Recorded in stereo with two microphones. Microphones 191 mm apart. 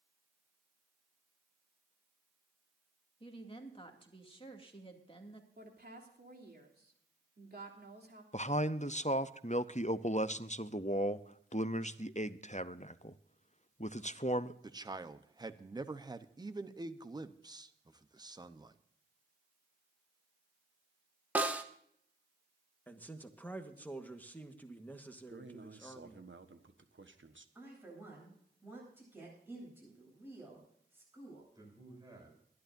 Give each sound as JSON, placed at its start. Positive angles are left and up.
{"t": 3.2, "sound": "a woman speaking", "side_deg": 30, "distance_m": 2.5}
{"t": 5.6, "sound": "a woman speaking", "side_deg": -55, "distance_m": 3.0}
{"t": 8.3, "sound": "a man speaking", "side_deg": 35, "distance_m": 0.6}
{"t": 14.6, "sound": "a man speaking", "side_deg": -20, "distance_m": 0.8}
{"t": 21.4, "sound": "a snare drum", "side_deg": -10, "distance_m": 1.2}
{"t": 22.9, "sound": "a man speaking", "side_deg": 10, "distance_m": 1.3}
{"t": 25.3, "sound": "a man speaking", "side_deg": -85, "distance_m": 1.3}
{"t": 27.6, "sound": "a woman speaking", "side_deg": -10, "distance_m": 9.5}
{"t": 31.6, "sound": "a man speaking", "side_deg": -20, "distance_m": 7.5}